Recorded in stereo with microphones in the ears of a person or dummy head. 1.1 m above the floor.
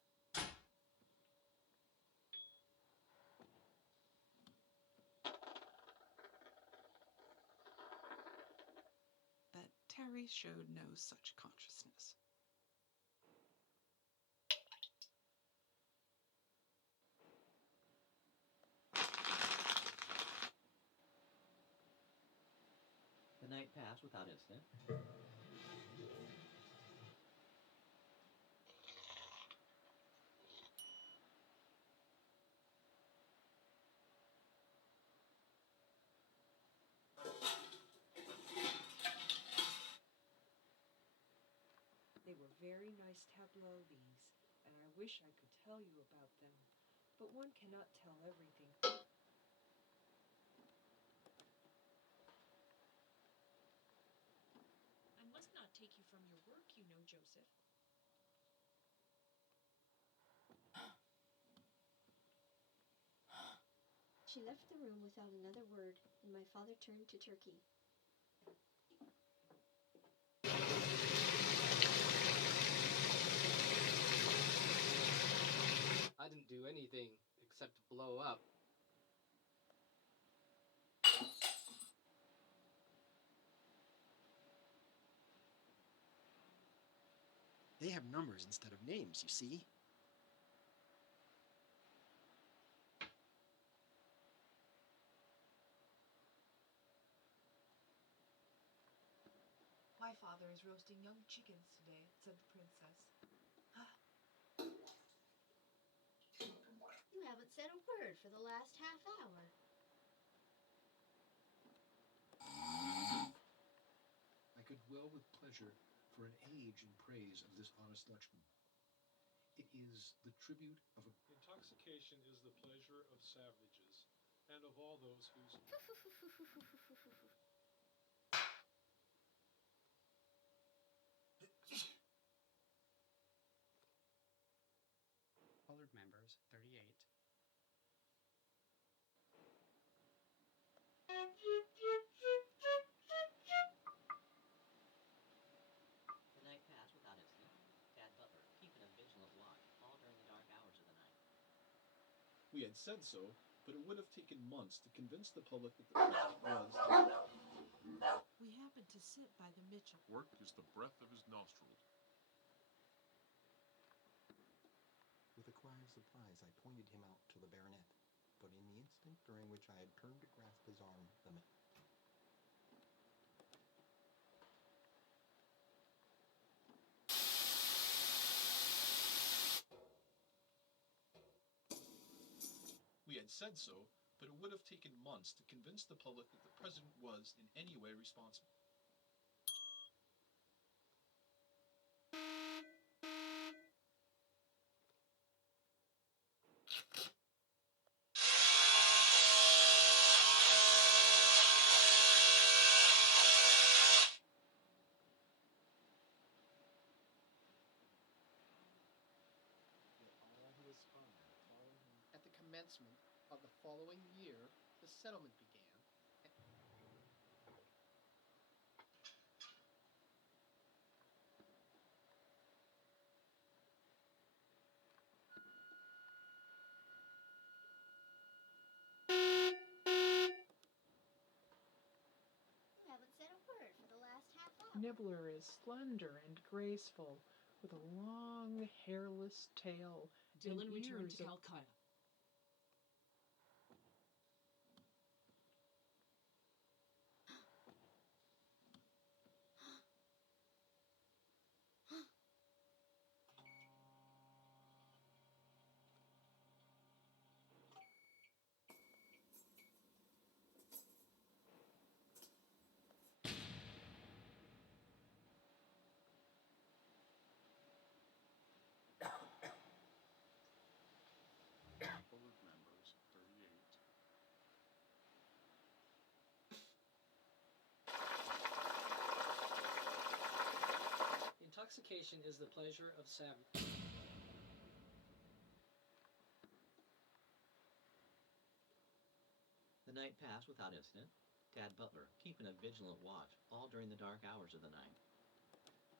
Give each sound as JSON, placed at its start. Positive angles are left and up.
{"t": 0.3, "sound": "a door slam", "side_deg": 0, "distance_m": 1.9}
{"t": 2.3, "sound": "a piano", "side_deg": -45, "distance_m": 1.3}
{"t": 5.2, "sound": "a dropped coin", "side_deg": 20, "distance_m": 0.8}
{"t": 9.5, "sound": "a woman speaking", "side_deg": 85, "distance_m": 0.9}
{"t": 14.5, "sound": "dripping", "side_deg": -5, "distance_m": 1.2}
{"t": 18.9, "sound": "crumpling", "side_deg": -10, "distance_m": 0.5}
{"t": 23.4, "sound": "a man speaking", "side_deg": 30, "distance_m": 0.8}
{"t": 24.7, "sound": "a toilet flushing", "side_deg": 60, "distance_m": 0.7}
{"t": 28.7, "sound": "chewing", "side_deg": -5, "distance_m": 0.8}
{"t": 30.8, "sound": "a bell", "side_deg": -50, "distance_m": 0.7}
{"t": 37.2, "sound": "dishes clattering", "side_deg": 35, "distance_m": 1.2}
{"t": 42.3, "sound": "a woman speaking", "side_deg": -35, "distance_m": 1.1}
{"t": 48.8, "sound": "a cowbell", "side_deg": 10, "distance_m": 1.3}
{"t": 55.2, "sound": "a woman speaking", "side_deg": 45, "distance_m": 1.3}
{"t": 60.7, "sound": "a gasp", "side_deg": 5, "distance_m": 2.0}
{"t": 64.3, "sound": "a woman speaking", "side_deg": -15, "distance_m": 1.1}
{"t": 68.4, "sound": "footsteps", "side_deg": -5, "distance_m": 2.0}
{"t": 70.4, "sound": "boiling", "side_deg": 50, "distance_m": 1.1}
{"t": 76.2, "sound": "a man speaking", "side_deg": -15, "distance_m": 0.8}
{"t": 81.0, "sound": "breaking glass", "side_deg": 35, "distance_m": 1.8}
{"t": 87.8, "sound": "a man speaking", "side_deg": 50, "distance_m": 0.5}
{"t": 93.0, "sound": "a cupboard door", "side_deg": -55, "distance_m": 1.0}
{"t": 100.0, "sound": "a woman speaking", "side_deg": -65, "distance_m": 1.5}
{"t": 104.6, "sound": "a splash", "side_deg": -45, "distance_m": 0.8}
{"t": 107.1, "sound": "a woman speaking", "side_deg": 60, "distance_m": 1.8}
{"t": 112.4, "sound": "snoring", "side_deg": 30, "distance_m": 1.0}
{"t": 114.5, "sound": "a man speaking", "side_deg": -60, "distance_m": 1.0}
{"t": 121.3, "sound": "a man speaking", "side_deg": -5, "distance_m": 1.4}
{"t": 125.7, "sound": "laughter", "side_deg": 10, "distance_m": 0.8}
{"t": 128.3, "sound": "a clap", "side_deg": 55, "distance_m": 0.6}
{"t": 131.4, "sound": "a sneeze", "side_deg": -75, "distance_m": 1.4}
{"t": 135.7, "sound": "a man speaking", "side_deg": 65, "distance_m": 0.8}
{"t": 141.1, "sound": "a flute", "side_deg": 45, "distance_m": 0.7}
{"t": 143.9, "sound": "knocking", "side_deg": 50, "distance_m": 1.6}
{"t": 146.3, "sound": "a man speaking", "side_deg": 40, "distance_m": 1.5}
{"t": 152.5, "sound": "a man speaking", "side_deg": -10, "distance_m": 1.1}
{"t": 155.9, "sound": "a dog barking", "side_deg": -65, "distance_m": 1.1}
{"t": 158.4, "sound": "a woman speaking", "side_deg": -75, "distance_m": 0.8}
{"t": 160.1, "sound": "a man speaking", "side_deg": -85, "distance_m": 0.6}
{"t": 165.4, "sound": "a man speaking", "side_deg": 20, "distance_m": 0.7}
{"t": 171.5, "sound": "a microwave", "side_deg": -70, "distance_m": 0.9}
{"t": 177.1, "sound": "a hiss", "side_deg": 20, "distance_m": 1.1}
{"t": 179.7, "sound": "tapping", "side_deg": 5, "distance_m": 2.0}
{"t": 181.7, "sound": "keys jangling", "side_deg": 65, "distance_m": 1.3}
{"t": 183.1, "sound": "a man speaking", "side_deg": 0, "distance_m": 2.0}
{"t": 189.5, "sound": "a bell", "side_deg": 50, "distance_m": 1.0}
{"t": 192.1, "sound": "an alarm", "side_deg": 0, "distance_m": 1.3}
{"t": 196.7, "sound": "tape being pulled", "side_deg": 55, "distance_m": 1.8}
{"t": 198.2, "sound": "hammering", "side_deg": -80, "distance_m": 1.0}
{"t": 210.0, "sound": "a man speaking", "side_deg": -70, "distance_m": 1.5}
{"t": 212.1, "sound": "a man speaking", "side_deg": 5, "distance_m": 1.1}
{"t": 216.4, "sound": "a drawer", "side_deg": -25, "distance_m": 1.0}
{"t": 218.9, "sound": "a squeak", "side_deg": -70, "distance_m": 0.8}
{"t": 225.3, "sound": "a flute", "side_deg": -40, "distance_m": 0.6}
{"t": 229.1, "sound": "an alarm", "side_deg": 0, "distance_m": 2.0}
{"t": 232.8, "sound": "a woman speaking", "side_deg": 20, "distance_m": 1.8}
{"t": 234.7, "sound": "a woman speaking", "side_deg": 10, "distance_m": 0.6}
{"t": 240.3, "sound": "a woman speaking", "side_deg": 65, "distance_m": 1.2}
{"t": 247.3, "sound": "a gasp", "side_deg": 55, "distance_m": 1.0}
{"t": 253.3, "sound": "a microwave", "side_deg": -20, "distance_m": 0.7}
{"t": 258.7, "sound": "keys jangling", "side_deg": -15, "distance_m": 0.7}
{"t": 263.2, "sound": "an explosion", "side_deg": 0, "distance_m": 0.6}
{"t": 269.0, "sound": "a cough", "side_deg": 5, "distance_m": 1.9}
{"t": 272.1, "sound": "a man speaking", "side_deg": 30, "distance_m": 1.3}
{"t": 276.5, "sound": "a snare drum", "side_deg": -55, "distance_m": 0.7}
{"t": 277.9, "sound": "boiling", "side_deg": 15, "distance_m": 1.7}
{"t": 281.4, "sound": "a man speaking", "side_deg": -50, "distance_m": 0.8}
{"t": 283.5, "sound": "an explosion", "side_deg": -40, "distance_m": 0.8}
{"t": 289.9, "sound": "a man speaking", "side_deg": -60, "distance_m": 0.8}